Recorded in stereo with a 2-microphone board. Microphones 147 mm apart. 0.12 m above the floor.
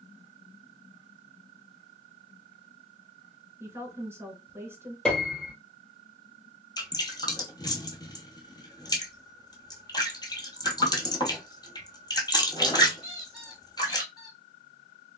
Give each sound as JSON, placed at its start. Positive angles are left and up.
{"t": 3.6, "sound": "a woman speaking", "side_deg": -15, "distance_m": 1.1}
{"t": 5.0, "sound": "a piano", "side_deg": 5, "distance_m": 1.0}
{"t": 6.8, "sound": "dripping", "side_deg": 25, "distance_m": 0.9}
{"t": 13.0, "sound": "a squeak", "side_deg": 0, "distance_m": 1.0}